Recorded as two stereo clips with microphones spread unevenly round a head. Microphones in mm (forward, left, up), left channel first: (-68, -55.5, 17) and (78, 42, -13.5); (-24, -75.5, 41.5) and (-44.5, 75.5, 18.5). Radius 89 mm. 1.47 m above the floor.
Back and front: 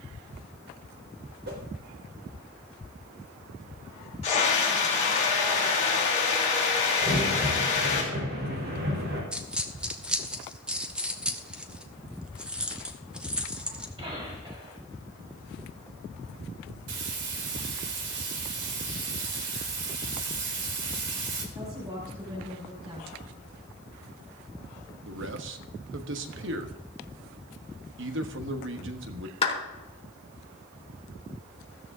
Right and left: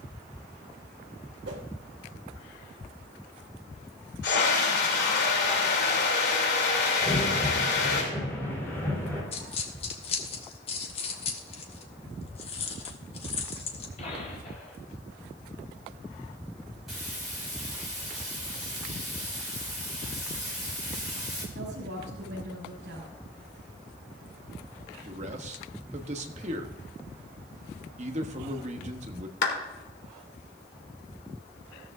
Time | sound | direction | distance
1.4 | a whoosh | 75° left | 3 m
4.2 | a scream | 90° right | 3.5 m
7.0 | a crack | straight ahead | 4 m
9.3 | a dropped coin | 60° right | 1.1 m
14.0 | a gunshot | 35° right | 4 m
16.9 | frying | 5° left | 2.5 m
21.6 | a woman speaking | 105° left | 4.5 m
25.1 | a man speaking | 50° left | 1.3 m
29.4 | a clap | 85° right | 4 m